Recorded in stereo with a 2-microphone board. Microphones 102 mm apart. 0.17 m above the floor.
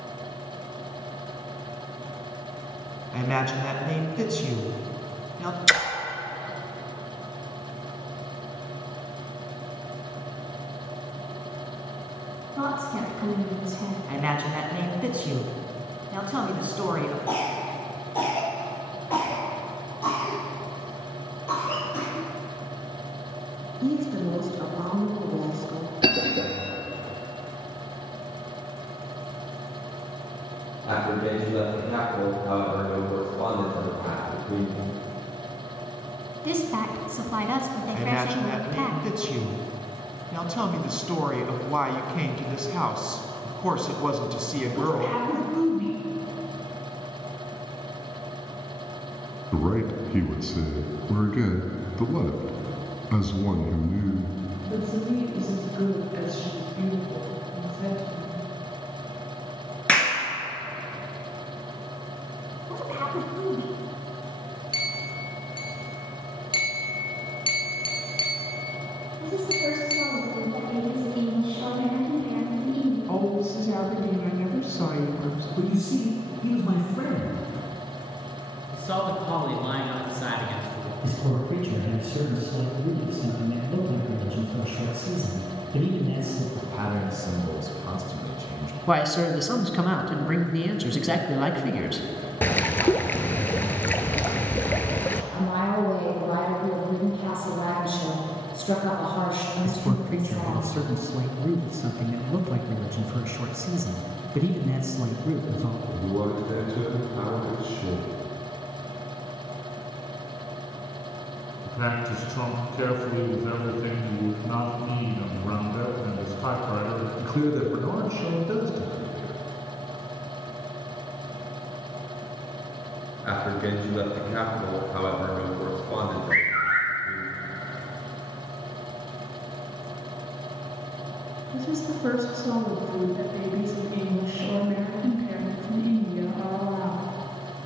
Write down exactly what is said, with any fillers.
I imagine that name fits you. Now, thoughts kept coming into his head. I imagine that name fits you. Now tell me the story of... He's the most abominable rascal. After Genji left the capital, however, no correspondence ever passed between them. This fact supplied us with a fresh angle of the path. Fits you. Now tell me the story of why you came to this house. Of course, it wasn't to see a girl. The right, he would say, or again, the left, as one who knew. But Celine is as good as she is beautiful, and said to me. What a pack of boobies. This is the first soldier that ladies in English show American parents in England. Oh, Missus Aberdeen, I never saw you first. But you see, he was my friend. I saw the collie lying outside against the wall. This poor creature had a certain slight root of something that looked like religion for a short season. But even that slipped. The pattern symbols constantly change. Why, sir, the sums come out and bring the answers exactly like figures. A mile away, the rider who had ridden past the wagon shed struck up a harsh, untuned creature had a certain slight root of something that looked like religion for a short season. But even that slight root was all. You want to enter the power of its ship. Practice trump carefully with everything you would not need on the roundup and his typewriter. It's clear that Bernard Shaw does disappear. After Genji left the capital, however, no correspondence. This is the first solid food that babies in English or American parents in India are allowed.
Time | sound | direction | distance
3.1 | a man speaking | 5° left (ahead or behind) | 1.4 m
5.7 | a splash | centre (ahead or behind) | 0.8 m
12.6 | a woman speaking | 25° right (ahead or behind) | 1.3 m
14.1 | a man speaking | 15° right (ahead or behind) | 1.3 m
17.3 | a cough | 20° left (ahead or behind) | 3.5 m
23.8 | a woman speaking | 35° right (ahead or behind) | 1.8 m
26.0 | a bell | 55° right (ahead or behind) | 0.9 m
30.8 | a man speaking | 60° left (ahead or behind) | 4.5 m
36.4 | a woman speaking | 20° right (ahead or behind) | 1.1 m
37.9 | a man speaking | 10° right (ahead or behind) | 1.0 m
44.8 | a woman speaking | centre (ahead or behind) | 1.7 m
49.5 | a man speaking | 5° left (ahead or behind) | 1.1 m
54.7 | a woman speaking | 5° left (ahead or behind) | 3 m
59.9 | a clap | 10° left (ahead or behind) | 2.5 m
62.7 | a woman speaking | 25° right (ahead or behind) | 1.3 m
64.7 | a clink | 55° left (ahead or behind) | 2.0 m
69.2 | a woman speaking | 50° right (ahead or behind) | 3 m
73.1 | a woman speaking | 25° left (ahead or behind) | 1.4 m
75.6 | a man speaking | 30° left (ahead or behind) | 1.8 m
78.7 | a man speaking | 15° left (ahead or behind) | 2 m
81.0 | a man speaking | 65° right (ahead or behind) | 3.5 m
86.5 | a man speaking | 30° right (ahead or behind) | 1.2 m
88.9 | a man speaking | centre (ahead or behind) | 1.1 m
92.4 | a bird | 20° left (ahead or behind) | 0.5 m
95.3 | a woman speaking | 55° left (ahead or behind) | 2.5 m
99.6 | a man speaking | 25° right (ahead or behind) | 1.1 m
105.9 | a man speaking | 40° right (ahead or behind) | 1.4 m
111.7 | a man speaking | 35° left (ahead or behind) | 1.7 m
117.2 | a man speaking | 30° right (ahead or behind) | 1.9 m
123.2 | a man speaking | 15° left (ahead or behind) | 2 m
126.3 | a bird | 10° right (ahead or behind) | 2.5 m
131.5 | a woman speaking | 25° right (ahead or behind) | 2.0 m